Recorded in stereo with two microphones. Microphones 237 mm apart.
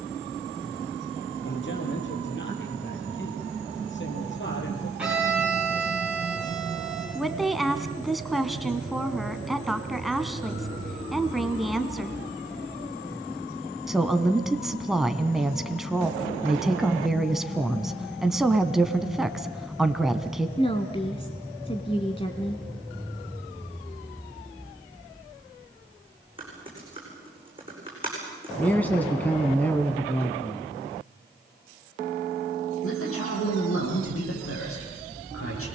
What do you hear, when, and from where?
1.4 s a man speaking: 50° left (ahead or behind), 4 m
5.0 s a violin: 5° right (ahead or behind), 10 m
7.2 s a woman speaking: centre (ahead or behind), 1.4 m
13.9 s a woman speaking: centre (ahead or behind), 1.1 m
20.6 s a woman speaking: 25° left (ahead or behind), 1.2 m
26.4 s typing on a keyboard: 20° right (ahead or behind), 9 m
28.6 s a man speaking: 5° left (ahead or behind), 1.2 m
32.8 s a man speaking: 65° left (ahead or behind), 7 m